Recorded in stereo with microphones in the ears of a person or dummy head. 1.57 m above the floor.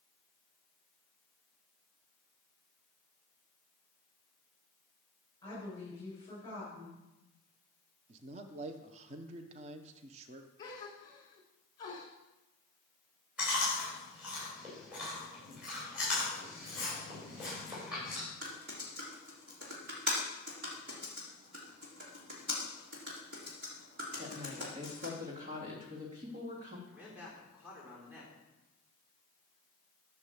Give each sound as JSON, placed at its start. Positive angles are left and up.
{"t": 5.4, "sound": "a woman speaking", "side_deg": 15, "distance_m": 8.0}
{"t": 8.1, "sound": "a man speaking", "side_deg": -35, "distance_m": 0.9}
{"t": 10.6, "sound": "a gasp", "side_deg": 20, "distance_m": 2.5}
{"t": 13.4, "sound": "chewing", "side_deg": -10, "distance_m": 7.5}
{"t": 18.4, "sound": "typing on a keyboard", "side_deg": -65, "distance_m": 3.5}
{"t": 24.2, "sound": "a woman speaking", "side_deg": -45, "distance_m": 3.5}
{"t": 26.9, "sound": "a man speaking", "side_deg": -15, "distance_m": 5.5}